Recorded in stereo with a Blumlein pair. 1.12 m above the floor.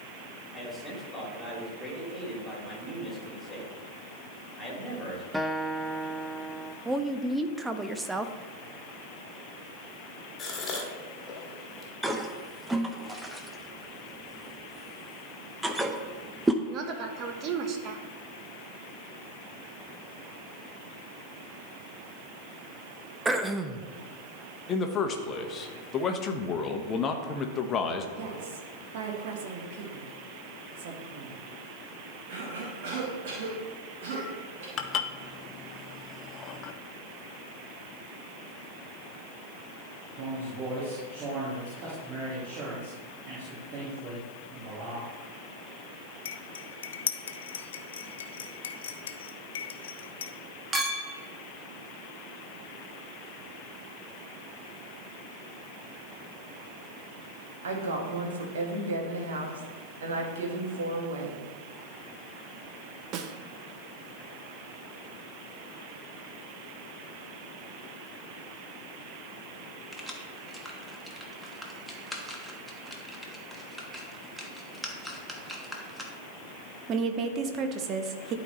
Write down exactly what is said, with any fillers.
I have since thought that I was greatly aided by my newness to the stage. I have never... Oh, you needn't trouble yourself. Nodoが渇きました。In the first place, the Western world will not permit the rise... Yes, by oppressing the people, said Holmes' voice, shorn of its customary assurance, answered faintly, "Blah." I've got one for every bed in the house, and I've given four away. When he had made these purchases, he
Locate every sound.
0.5 s a man speaking: straight ahead, 3.5 m
5.3 s a guitar: straight ahead, 0.5 m
6.8 s a woman speaking: 5° right, 0.7 m
10.4 s a gasp: 25° left, 1.6 m
12.0 s a toilet flushing: 5° right, 0.7 m
16.6 s a woman speaking: 35° right, 0.9 m
23.2 s throat clearing: 10° right, 0.5 m
24.7 s a man speaking: 25° left, 1.0 m
28.1 s a woman speaking: 50° right, 1.5 m
32.3 s a cough: 50° right, 1.6 m
34.8 s dishes clattering: 30° left, 0.6 m
40.2 s a man speaking: 40° right, 2.5 m
46.2 s cutlery clinking: 60° left, 0.5 m
50.7 s a clink: 10° right, 1.1 m
57.6 s a woman speaking: 65° right, 1.5 m
63.1 s a snare drum: 35° right, 0.6 m
69.9 s keys jangling: straight ahead, 1.2 m
76.9 s a woman speaking: 30° right, 1.0 m